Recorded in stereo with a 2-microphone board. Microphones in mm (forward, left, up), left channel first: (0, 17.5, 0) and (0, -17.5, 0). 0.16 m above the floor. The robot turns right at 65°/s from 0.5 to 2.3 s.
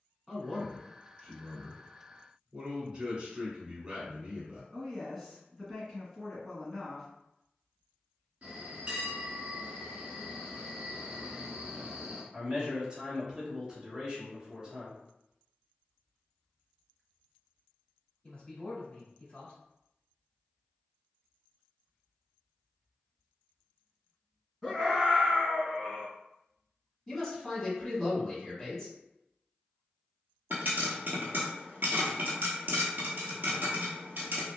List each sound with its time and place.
0.3 s a man speaking: 160° left, 1.4 m; by 4.6 s 80° right, 1.4 m
4.7 s a woman speaking: centre (ahead or behind), 1.4 m
8.4 s a bell: 40° right (ahead or behind), 0.8 m
12.3 s a man speaking: 25° right (ahead or behind), 1.4 m
18.2 s a man speaking: 35° left (ahead or behind), 1.3 m
24.6 s a scream: 15° left (ahead or behind), 1.7 m
27.1 s a man speaking: 10° left (ahead or behind), 1.4 m
30.5 s a pop: 65° right (ahead or behind), 0.8 m